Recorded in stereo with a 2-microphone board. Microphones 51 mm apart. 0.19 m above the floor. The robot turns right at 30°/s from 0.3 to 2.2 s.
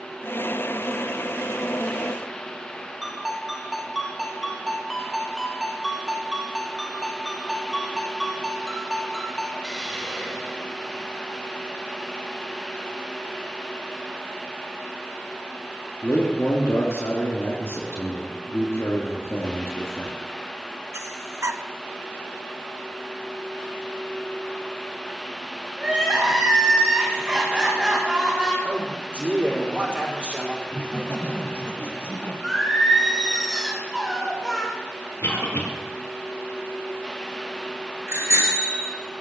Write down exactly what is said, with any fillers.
Late one dark Saturday night in September, we carried the phone into the family. Oh dear, what happened, Shella?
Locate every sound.
3.0 s a ringtone: 5° right (ahead or behind), 3 m
9.6 s a hiss: centre (ahead or behind), 6.5 m
16.0 s a man speaking: 60° left (ahead or behind), 3.5 m
20.9 s breathing: 60° right (ahead or behind), 0.7 m
25.8 s crying: 15° right (ahead or behind), 5.5 m
28.6 s a man speaking: 25° right (ahead or behind), 5.5 m
30.6 s laughter: 45° left (ahead or behind), 4 m
32.4 s singing: centre (ahead or behind), 5 m
35.2 s a cough: 50° left (ahead or behind), 5.5 m
38.1 s a bicycle bell: 65° right (ahead or behind), 9.5 m